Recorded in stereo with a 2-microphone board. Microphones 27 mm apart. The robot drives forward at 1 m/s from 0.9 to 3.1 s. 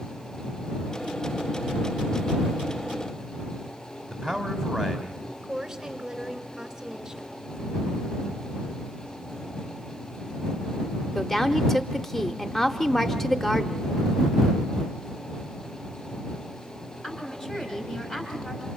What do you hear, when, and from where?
4.1 s a man speaking: 15° left (ahead or behind), 2.5 m
5.4 s a woman speaking: 15° right (ahead or behind), 2 m
11.2 s a woman speaking: 10° left (ahead or behind), 0.8 m
17.0 s a woman speaking: 30° left (ahead or behind), 4 m